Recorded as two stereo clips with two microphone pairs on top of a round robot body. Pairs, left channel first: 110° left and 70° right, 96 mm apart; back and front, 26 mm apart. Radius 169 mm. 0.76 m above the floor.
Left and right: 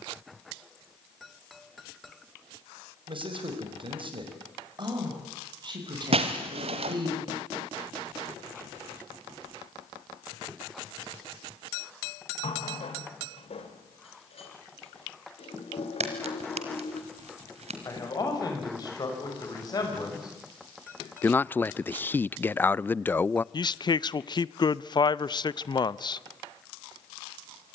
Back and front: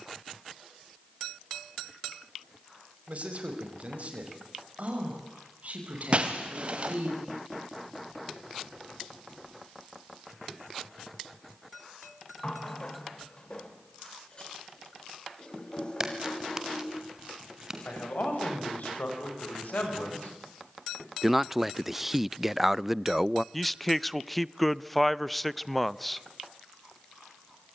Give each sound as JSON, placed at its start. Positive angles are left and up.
{"t": 3.1, "sound": "a man speaking", "azimuth_deg": -40, "distance_m": 4.5}
{"t": 4.8, "sound": "a woman speaking", "azimuth_deg": -30, "distance_m": 6.0}
{"t": 6.1, "sound": "breaking glass", "azimuth_deg": -55, "distance_m": 1.2}
{"t": 12.4, "sound": "a running tap", "azimuth_deg": 120, "distance_m": 3.0}
{"t": 16.0, "sound": "a crack", "azimuth_deg": -75, "distance_m": 1.3}
{"t": 17.9, "sound": "a man speaking", "azimuth_deg": 155, "distance_m": 6.0}
{"t": 21.2, "sound": "a man speaking", "azimuth_deg": 60, "distance_m": 0.5}
{"t": 23.5, "sound": "a man speaking", "azimuth_deg": 85, "distance_m": 0.7}